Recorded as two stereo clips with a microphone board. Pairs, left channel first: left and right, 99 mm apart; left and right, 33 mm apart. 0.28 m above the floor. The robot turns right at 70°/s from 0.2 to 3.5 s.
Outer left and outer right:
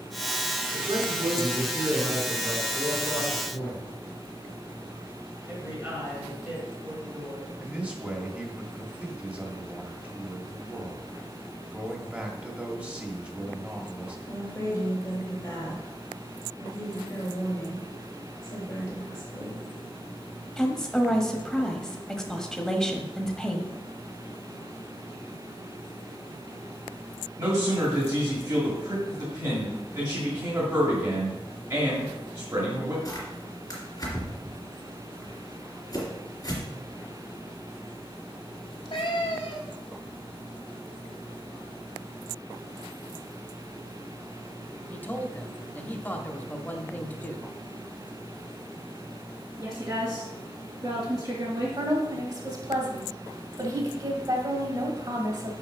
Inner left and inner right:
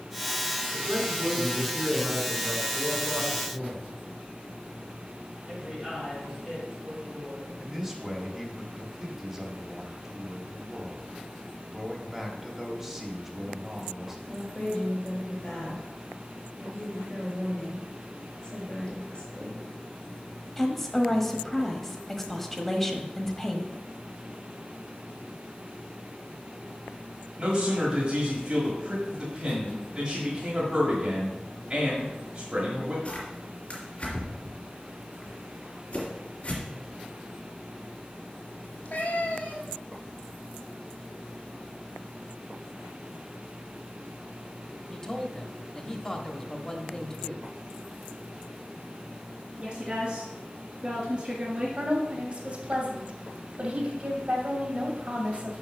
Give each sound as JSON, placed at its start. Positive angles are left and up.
{"t": 0.7, "sound": "a man speaking", "azimuth_deg": -75, "distance_m": 2.5}
{"t": 5.5, "sound": "a man speaking", "side_deg": -20, "distance_m": 4.0}
{"t": 7.6, "sound": "a man speaking", "side_deg": -15, "distance_m": 1.3}
{"t": 14.3, "sound": "a woman speaking", "side_deg": 20, "distance_m": 4.5}
{"t": 20.6, "sound": "a woman speaking", "side_deg": 5, "distance_m": 1.2}
{"t": 27.4, "sound": "a man speaking", "side_deg": -35, "distance_m": 2.0}
{"t": 33.0, "sound": "tearing paper", "side_deg": 35, "distance_m": 3.0}
{"t": 38.6, "sound": "a cat meowing", "side_deg": 65, "distance_m": 1.4}
{"t": 44.9, "sound": "a man speaking", "side_deg": 20, "distance_m": 0.9}
{"t": 49.6, "sound": "a woman speaking", "side_deg": -35, "distance_m": 4.0}
{"t": 51.8, "sound": "a woman speaking", "side_deg": -45, "distance_m": 2.0}